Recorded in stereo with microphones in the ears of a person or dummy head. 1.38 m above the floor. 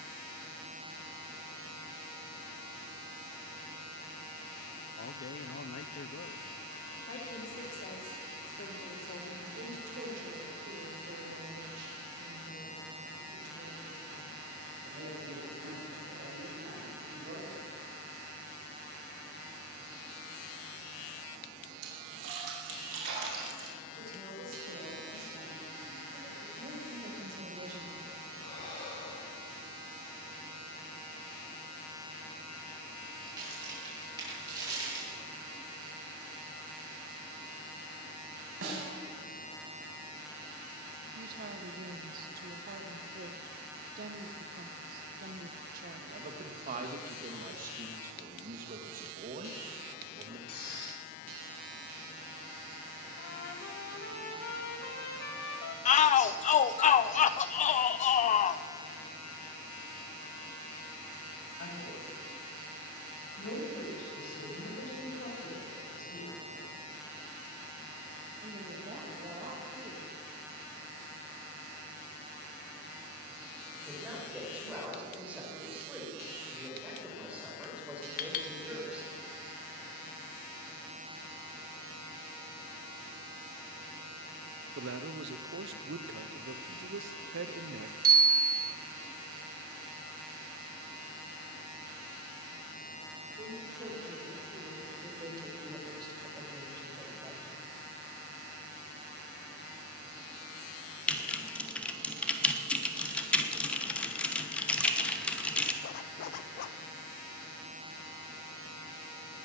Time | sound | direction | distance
5.0 | a man speaking | 60° left (ahead or behind) | 0.7 m
7.1 | a woman speaking | 65° left (ahead or behind) | 3.5 m
9.6 | a woman speaking | 60° right (ahead or behind) | 5 m
14.8 | a man speaking | 60° right (ahead or behind) | 5 m
21.8 | a splash | 85° right | 4 m
24.0 | a woman speaking | 50° right (ahead or behind) | 7 m
26.6 | a woman speaking | 45° right (ahead or behind) | 5.5 m
28.4 | breathing | 40° left (ahead or behind) | 3 m
33.3 | a crack | 25° right (ahead or behind) | 7 m
38.6 | a snare drum | 75° right (ahead or behind) | 4 m
41.1 | a woman speaking | 50° right (ahead or behind) | 1.1 m
46.0 | a man speaking | 40° right (ahead or behind) | 1.6 m
50.5 | a squeak | 55° left (ahead or behind) | 3 m
53.2 | a trumpet | 55° left (ahead or behind) | 1.8 m
55.9 | a shout | 40° left (ahead or behind) | 0.7 m
61.6 | a woman speaking | 85° left | 6 m
68.4 | a woman speaking | 35° right (ahead or behind) | 2.5 m
73.7 | a man speaking | 5° right (ahead or behind) | 5 m
78.2 | a clink | 40° left (ahead or behind) | 0.8 m
84.8 | a man speaking | 60° right (ahead or behind) | 0.8 m
88.0 | a bicycle bell | 20° right (ahead or behind) | 2 m
93.4 | a woman speaking | 40° right (ahead or behind) | 3.5 m
95.0 | a man speaking | 20° right (ahead or behind) | 3.5 m
101.1 | typing on a keyboard | 10° left (ahead or behind) | 1.2 m
105.8 | a zipper | 45° left (ahead or behind) | 0.6 m